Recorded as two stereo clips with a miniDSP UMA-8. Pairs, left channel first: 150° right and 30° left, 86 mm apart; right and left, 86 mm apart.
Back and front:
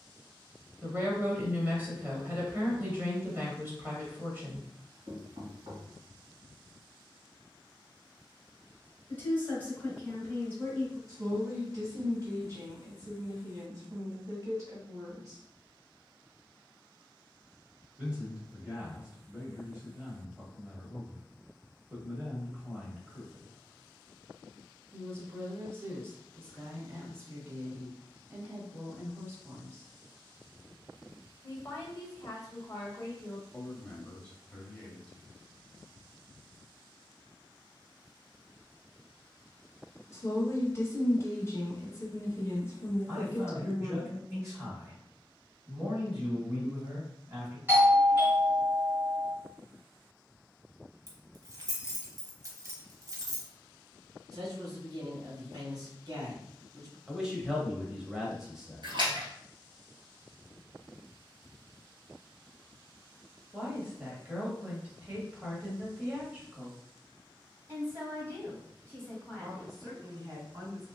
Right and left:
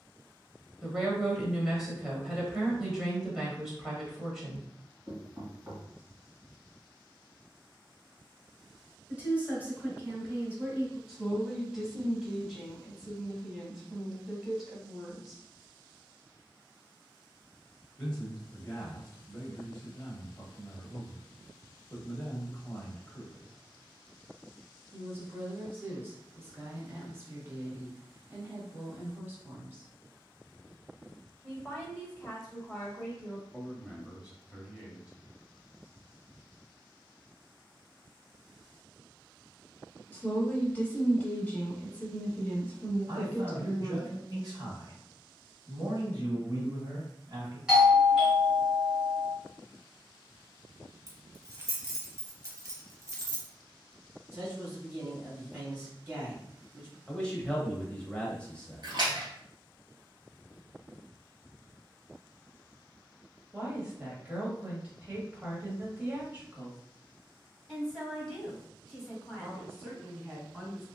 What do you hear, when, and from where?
0.8 s a woman speaking: 15° left, 1.1 m
5.1 s knocking: 25° left, 1.9 m
9.1 s a woman speaking: 155° left, 1.5 m
11.1 s a woman speaking: 5° left, 1.9 m
18.0 s a man speaking: 25° right, 0.9 m
24.9 s a woman speaking: 55° left, 1.2 m
31.4 s a woman speaking: 150° right, 1.0 m
33.5 s a man speaking: 150° left, 1.0 m
40.1 s a woman speaking: 145° right, 1.2 m
43.1 s a man speaking: 70° left, 1.6 m
47.7 s a doorbell: 25° left, 1.5 m
51.1 s keys jangling: 55° left, 0.8 m
54.3 s a man speaking: 30° left, 1.8 m
57.1 s a man speaking: 40° right, 1.0 m
58.8 s a splash: 55° left, 1.6 m
63.5 s a woman speaking: 60° left, 0.9 m
67.7 s a woman speaking: 10° right, 1.7 m
69.4 s a woman speaking: 30° left, 1.6 m